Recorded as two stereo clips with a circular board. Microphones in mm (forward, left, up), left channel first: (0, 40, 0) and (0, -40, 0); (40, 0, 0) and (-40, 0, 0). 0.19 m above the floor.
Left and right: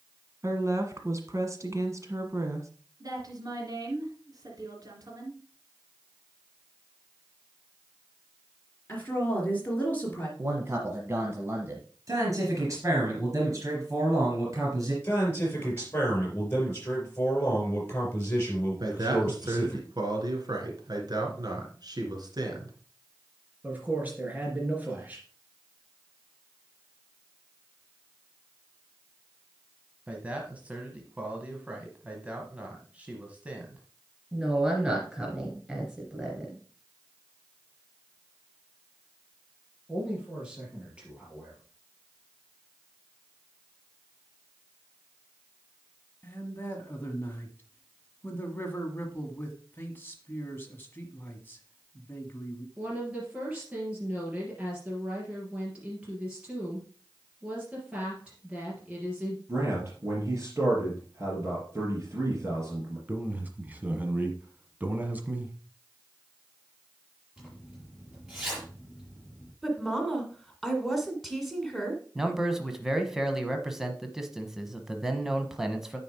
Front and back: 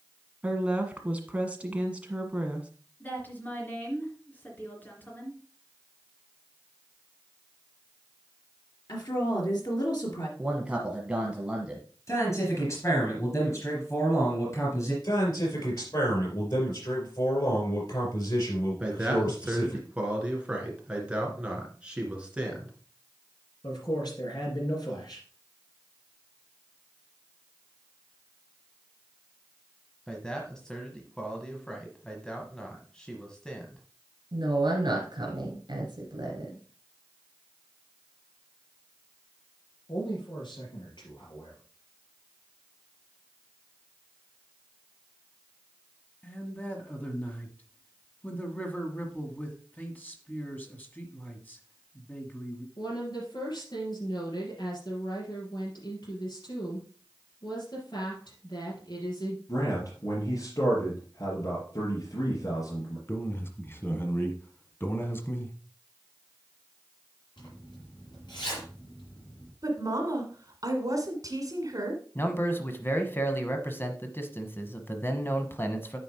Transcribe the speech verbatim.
Her left was pressed against her breast. "That is my name," said the old gentleman. After all, it is the little surprise. One couple had gone to London. Scientific experiment will demonstrate before long what composition. Scientific experiment will demonstrate before long what composition will be for specific quality of right. I doubt not she will stand. But of course, there had been no flash. By that asserted equality of right, I doubt not she will stand. "No, I'm not coming," answered Leonard. Only for a second or two, however. And that other night, when the river rippled with faint spears of streetlights, vaguely... Re- One of the first things noted as the writer went into this tomb was the fact that it is a... Grant, when he started, had about thirty-three thousand... Don't ask me, Sir Henry. Don't ask me. But, Mama, I wasn't teasing her. Numbers which very fairly represent the distances of the then-known planets for...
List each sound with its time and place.
0.4 s a woman speaking: 115° right, 1.4 m
3.0 s a woman speaking: 65° right, 3 m
8.9 s a woman speaking: 25° left, 3 m
10.4 s a man speaking: 115° right, 1.2 m
12.1 s a man speaking: 50° right, 3.5 m
15.0 s a man speaking: 25° left, 4.5 m
18.8 s a man speaking: 105° right, 2.5 m
23.6 s a man speaking: 25° right, 3 m
30.1 s a man speaking: 65° right, 1.3 m
34.3 s a woman speaking: 170° right, 2.5 m
39.9 s a man speaking: 15° right, 3.5 m
46.2 s a man speaking: 50° left, 1.5 m
52.8 s a woman speaking: 15° right, 3 m
59.5 s a man speaking: 30° right, 3 m
63.1 s a man speaking: 40° right, 1.2 m
67.4 s a zipper: 5° right, 4.5 m
69.6 s a woman speaking: straight behind, 1.9 m
72.2 s a man speaking: 15° right, 1.0 m